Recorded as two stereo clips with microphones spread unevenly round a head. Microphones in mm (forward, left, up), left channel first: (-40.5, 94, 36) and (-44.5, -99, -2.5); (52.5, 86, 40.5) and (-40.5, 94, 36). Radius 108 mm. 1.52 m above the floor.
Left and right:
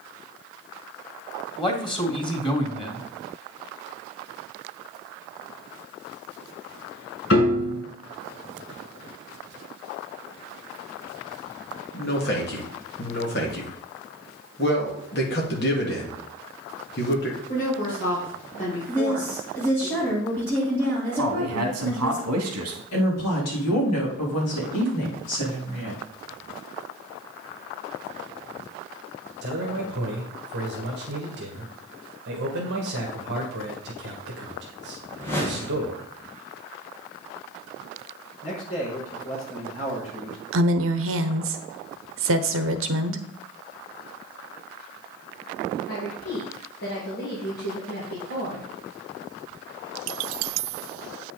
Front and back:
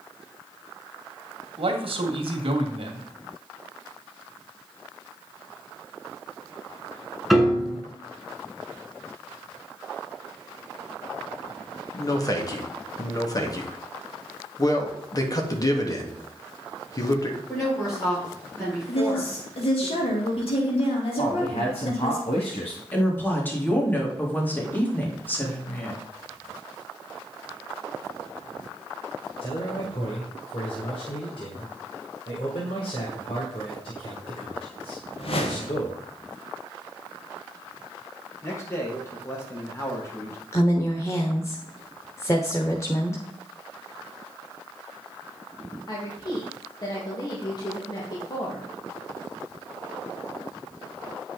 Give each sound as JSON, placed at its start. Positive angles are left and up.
{"t": 1.6, "sound": "a man speaking", "azimuth_deg": 150, "distance_m": 2.0}
{"t": 7.3, "sound": "a piano", "azimuth_deg": 85, "distance_m": 4.0}
{"t": 11.9, "sound": "a man speaking", "azimuth_deg": 45, "distance_m": 2.0}
{"t": 17.5, "sound": "a woman speaking", "azimuth_deg": 50, "distance_m": 5.0}
{"t": 18.9, "sound": "a woman speaking", "azimuth_deg": 10, "distance_m": 3.5}
{"t": 21.2, "sound": "a man speaking", "azimuth_deg": -65, "distance_m": 1.9}
{"t": 22.9, "sound": "a woman speaking", "azimuth_deg": 65, "distance_m": 3.5}
{"t": 29.4, "sound": "a man speaking", "azimuth_deg": -55, "distance_m": 1.8}
{"t": 35.2, "sound": "a whoosh", "azimuth_deg": 10, "distance_m": 1.3}
{"t": 38.4, "sound": "a man speaking", "azimuth_deg": 55, "distance_m": 4.5}
{"t": 40.5, "sound": "a woman speaking", "azimuth_deg": -75, "distance_m": 1.0}
{"t": 45.9, "sound": "a woman speaking", "azimuth_deg": 40, "distance_m": 2.0}